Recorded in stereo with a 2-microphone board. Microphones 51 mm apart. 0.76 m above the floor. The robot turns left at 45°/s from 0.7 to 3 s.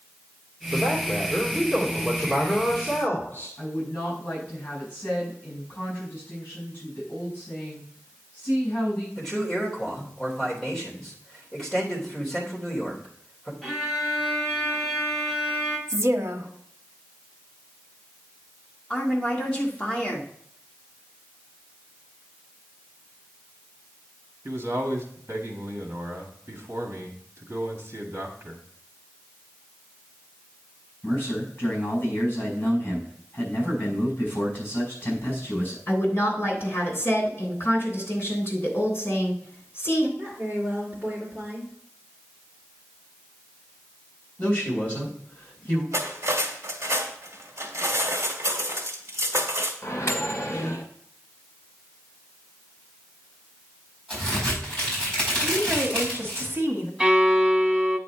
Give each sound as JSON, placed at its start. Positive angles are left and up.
{"t": 0.7, "sound": "a man speaking", "azimuth_deg": -115, "distance_m": 2.0}
{"t": 3.6, "sound": "a woman speaking", "side_deg": 40, "distance_m": 5.5}
{"t": 9.2, "sound": "a man speaking", "side_deg": 10, "distance_m": 3.5}
{"t": 13.6, "sound": "a violin", "side_deg": -5, "distance_m": 2.0}
{"t": 15.9, "sound": "a woman speaking", "side_deg": -70, "distance_m": 0.9}
{"t": 18.9, "sound": "a woman speaking", "side_deg": 20, "distance_m": 2.0}
{"t": 24.4, "sound": "a man speaking", "side_deg": -50, "distance_m": 1.6}
{"t": 31.0, "sound": "a man speaking", "side_deg": 40, "distance_m": 5.0}
{"t": 35.9, "sound": "a woman speaking", "side_deg": 50, "distance_m": 3.0}
{"t": 40.2, "sound": "a woman speaking", "side_deg": -25, "distance_m": 3.0}
{"t": 44.4, "sound": "a man speaking", "side_deg": 30, "distance_m": 3.5}
{"t": 45.9, "sound": "cutlery clinking", "side_deg": -65, "distance_m": 1.3}
{"t": 49.8, "sound": "a microwave", "side_deg": 65, "distance_m": 1.7}
{"t": 54.1, "sound": "a crack", "side_deg": 15, "distance_m": 5.0}
{"t": 55.4, "sound": "a woman speaking", "side_deg": -50, "distance_m": 1.4}
{"t": 57.0, "sound": "a violin", "side_deg": -15, "distance_m": 0.8}